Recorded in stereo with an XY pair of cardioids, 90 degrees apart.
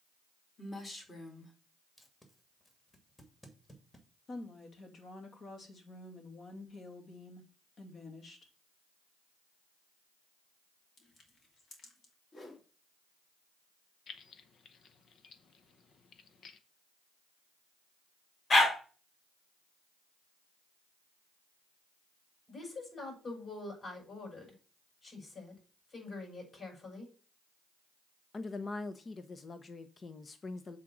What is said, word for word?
Mushroom. Sunlight had drawn across his room in one pale beam and vanished. This is not the wool I ordered, she said, fingering it carefully. Under the mild heat of this luxury of kings springs the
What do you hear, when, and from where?
0.6 s a woman speaking: 35° left, 3.5 m
2.0 s tape being pulled: 20° left, 2.5 m
4.3 s a woman speaking: 50° left, 2.5 m
11.0 s crushing: 55° left, 2.5 m
12.3 s a whoosh: 45° left, 2.5 m
14.1 s keys jangling: 65° left, 0.8 m
18.5 s a dog barking: 45° left, 3.5 m
22.5 s a woman speaking: 40° left, 6.5 m
28.3 s a woman speaking: 35° left, 0.7 m